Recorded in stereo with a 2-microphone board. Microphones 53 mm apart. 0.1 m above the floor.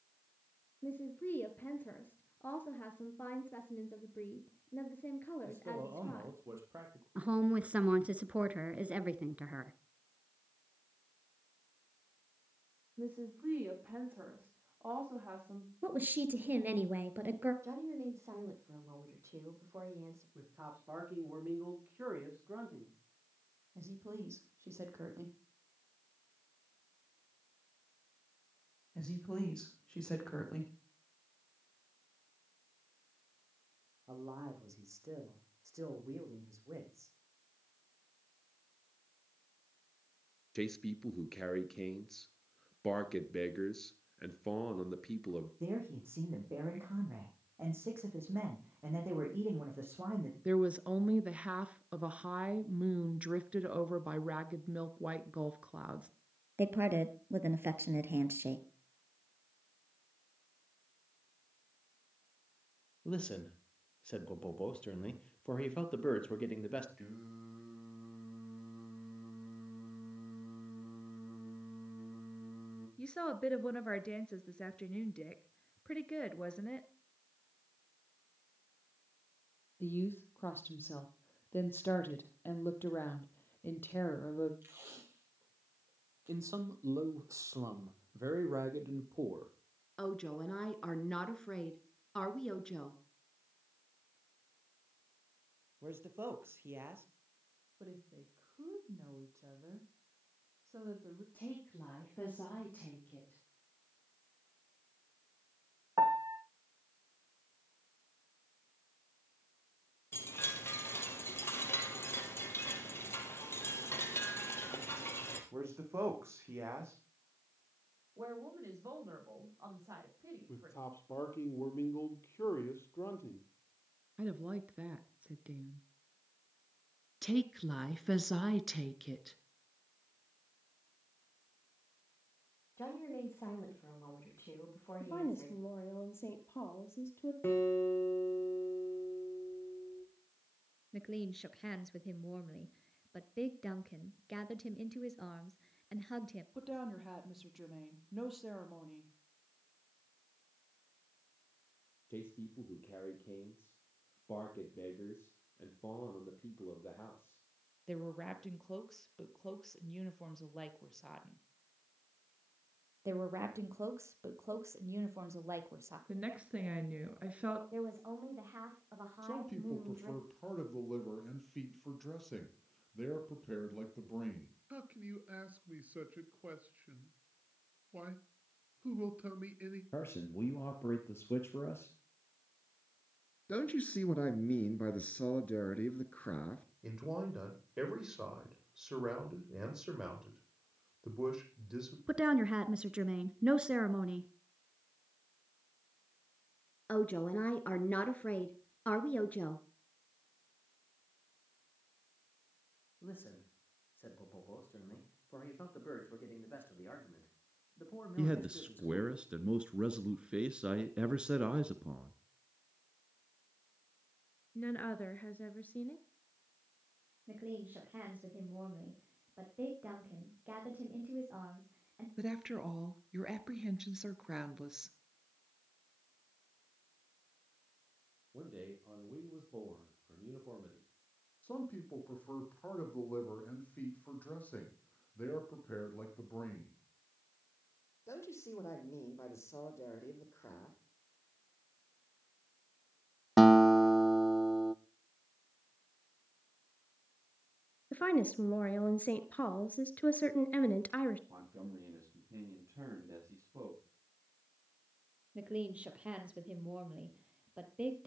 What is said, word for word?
Missus Lee of Penshurst also has some fine specimens of the breed and of the same colours as Stella described. was practically A home with someone to support her is everything to her. Missus Lee of Penshurst also has some... What was she to him anyway, but a girl... Johnny remained silent for a moment or two before he answered. With Top's barking were mingled curious grunting. As you please, she said curtly. As you please, she said curtly. Alive was he still, still wielding his wits. Chase people who carry canes, bark at beggars, and fawn on the people of... There he had seen the Baron Conrad and six of his men, and that they were eating one of the swine that... There was only the half of a high moon drifted over by ragged milk-white gulf clouds. They parted with an affectionate handshake. Listen, said Popopo sternly, for he felt the birds were getting the best. You saw a bit of one of our dances this afternoon, Dick. Pretty good, wasn't it? The youth crossed himself, then started and looked around in terror of a... In some low slum, very ragged and poor. Ojo and I are not afraid. Are we, Ojo? Where's the folks? He asked. But if they could know each other, so that the... Take life as I take it. Where's the folks? He asked. Where a woman is vulnerable, on the side of pity. With Top's barking were mingled curious grunting. I'd have liked that, said Dan. Take life as I take it. Johnny remained silent for a moment or two before he answered. The finest memorial in Saint Paul's is to have... McLean shook hands with him warmly, but Big Duncan gathered him into his arms and hugged him. Put down your hat, Mister Germain. No ceremony. Chase people who carry canes, bark at beggars, and fawn on the people of the house. They were wrapped in cloaks, but cloaks and uniforms alike were sodden. They were wrapped in cloaks, but cloaks and uniforms alike were sodden. The next thing I knew, I felt... There was only the half of a high Some people moon prefer drink. part of the liver and feet for dressing. They are prepared like the brain. How can you ask me such a question? Why, who will tell me any... Carson, will you operate the switch for us? Don't you see what I mean by the solidarity of the craft? Entwined on every side, surrounded and surmounted, the bush dis... Put down your hat, Mister Germain. No ceremony. Ojo and I are not afraid. Are we, Ojo? Listen, said Popopo sternly, for he felt the birds were getting the best of the argument. The poor he had the squarest and most resolute face I ever set eyes upon. None other has ever seen it? McLean shook hands with him warmly, but Big Duncan gathered him into his arms and... But after all, your apprehensions are groundless. One day, ennui was born from uniformity. Some people prefer part of the liver and feet for dressing. They are prepared like the brain. Don't you see what I mean by the solidarity of the craft? The finest memorial in Saint Paul's is to a certain eminent Irish... Montgomery and his companion turned as he spoke. McLean shook hands with him warmly, but Big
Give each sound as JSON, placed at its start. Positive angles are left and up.
{"t": 0.8, "sound": "a woman speaking", "side_deg": 35, "distance_m": 2.0}
{"t": 5.5, "sound": "a man speaking", "side_deg": -65, "distance_m": 3.5}
{"t": 7.2, "sound": "a woman speaking", "side_deg": -25, "distance_m": 1.1}
{"t": 13.0, "sound": "a woman speaking", "side_deg": -40, "distance_m": 8.5}
{"t": 15.8, "sound": "a woman speaking", "side_deg": -40, "distance_m": 2.5}
{"t": 17.6, "sound": "a woman speaking", "side_deg": -65, "distance_m": 5.0}
{"t": 20.4, "sound": "a man speaking", "side_deg": -35, "distance_m": 9.0}
{"t": 23.8, "sound": "a woman speaking", "side_deg": -60, "distance_m": 5.0}
{"t": 28.9, "sound": "a woman speaking", "side_deg": 15, "distance_m": 7.5}
{"t": 34.1, "sound": "a man speaking", "side_deg": -75, "distance_m": 6.0}
{"t": 40.5, "sound": "a man speaking", "side_deg": 5, "distance_m": 1.7}
{"t": 45.6, "sound": "a man speaking", "side_deg": -50, "distance_m": 5.5}
{"t": 50.5, "sound": "a woman speaking", "side_deg": -25, "distance_m": 1.4}
{"t": 56.6, "sound": "a woman speaking", "side_deg": -50, "distance_m": 1.9}
{"t": 63.0, "sound": "a man speaking", "side_deg": 20, "distance_m": 2.5}
{"t": 67.0, "sound": "singing", "side_deg": -5, "distance_m": 5.5}
{"t": 73.0, "sound": "a woman speaking", "side_deg": 15, "distance_m": 1.5}
{"t": 79.8, "sound": "a woman speaking", "side_deg": 45, "distance_m": 3.0}
{"t": 84.6, "sound": "tape being pulled", "side_deg": -50, "distance_m": 8.5}
{"t": 86.3, "sound": "a man speaking", "side_deg": -70, "distance_m": 3.0}
{"t": 90.0, "sound": "a woman speaking", "side_deg": 15, "distance_m": 1.8}
{"t": 95.8, "sound": "a man speaking", "side_deg": -50, "distance_m": 3.0}
{"t": 97.8, "sound": "a woman speaking", "side_deg": -75, "distance_m": 4.0}
{"t": 101.3, "sound": "a woman speaking", "side_deg": 30, "distance_m": 6.5}
{"t": 106.0, "sound": "a piano", "side_deg": -80, "distance_m": 2.5}
{"t": 110.1, "sound": "a chime", "side_deg": 50, "distance_m": 3.0}
{"t": 115.5, "sound": "a man speaking", "side_deg": -55, "distance_m": 6.0}
{"t": 118.2, "sound": "a woman speaking", "side_deg": -80, "distance_m": 9.5}
{"t": 120.5, "sound": "a man speaking", "side_deg": 55, "distance_m": 3.0}
{"t": 124.2, "sound": "a woman speaking", "side_deg": -25, "distance_m": 1.3}
{"t": 127.2, "sound": "a woman speaking", "side_deg": 0, "distance_m": 1.4}
{"t": 132.8, "sound": "a woman speaking", "side_deg": 55, "distance_m": 8.5}
{"t": 135.0, "sound": "a woman speaking", "side_deg": 55, "distance_m": 2.5}
{"t": 137.4, "sound": "a guitar", "side_deg": 45, "distance_m": 6.5}
{"t": 140.9, "sound": "a woman speaking", "side_deg": 5, "distance_m": 1.5}
{"t": 146.5, "sound": "a woman speaking", "side_deg": -5, "distance_m": 3.5}
{"t": 152.1, "sound": "a man speaking", "side_deg": 40, "distance_m": 3.5}
{"t": 157.9, "sound": "a woman speaking", "side_deg": 5, "distance_m": 2.5}
{"t": 163.1, "sound": "a woman speaking", "side_deg": -65, "distance_m": 2.5}
{"t": 166.1, "sound": "a woman speaking", "side_deg": -25, "distance_m": 1.9}
{"t": 167.7, "sound": "a woman speaking", "side_deg": -55, "distance_m": 8.0}
{"t": 169.2, "sound": "a man speaking", "side_deg": 5, "distance_m": 3.0}
{"t": 174.7, "sound": "a man speaking", "side_deg": -30, "distance_m": 2.5}
{"t": 179.9, "sound": "a man speaking", "side_deg": 50, "distance_m": 2.5}
{"t": 183.5, "sound": "a man speaking", "side_deg": 30, "distance_m": 1.5}
{"t": 186.8, "sound": "a man speaking", "side_deg": -15, "distance_m": 5.5}
{"t": 192.1, "sound": "a woman speaking", "side_deg": -20, "distance_m": 1.1}
{"t": 196.9, "sound": "a woman speaking", "side_deg": 30, "distance_m": 1.5}
{"t": 203.0, "sound": "a man speaking", "side_deg": 40, "distance_m": 7.0}
{"t": 208.2, "sound": "a man speaking", "side_deg": -20, "distance_m": 1.2}
{"t": 214.6, "sound": "a woman speaking", "side_deg": 30, "distance_m": 1.3}
{"t": 217.3, "sound": "a woman speaking", "side_deg": -30, "distance_m": 6.0}
{"t": 222.2, "sound": "a woman speaking", "side_deg": -10, "distance_m": 2.0}
{"t": 228.3, "sound": "a man speaking", "side_deg": -20, "distance_m": 4.0}
{"t": 231.4, "sound": "a man speaking", "side_deg": 30, "distance_m": 5.5}
{"t": 238.1, "sound": "a man speaking", "side_deg": 60, "distance_m": 5.0}
{"t": 243.4, "sound": "a guitar", "side_deg": 0, "distance_m": 0.9}
{"t": 247.9, "sound": "a woman speaking", "side_deg": 30, "distance_m": 1.4}
{"t": 251.3, "sound": "a man speaking", "side_deg": -80, "distance_m": 10.0}
{"t": 255.3, "sound": "a woman speaking", "side_deg": -25, "distance_m": 3.5}